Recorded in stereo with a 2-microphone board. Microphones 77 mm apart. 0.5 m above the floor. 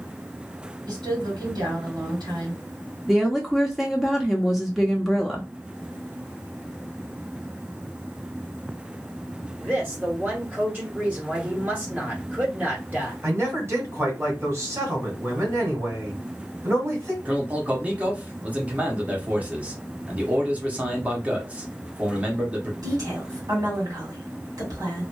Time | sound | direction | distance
0.9 | a woman speaking | 75° right (ahead or behind) | 2.5 m
3.1 | a woman speaking | 5° right (ahead or behind) | 0.7 m
9.6 | a woman speaking | 25° right (ahead or behind) | 1.9 m
13.2 | a man speaking | 40° right (ahead or behind) | 2 m
17.2 | a man speaking | 20° right (ahead or behind) | 1.1 m
22.8 | a woman speaking | 60° right (ahead or behind) | 2.5 m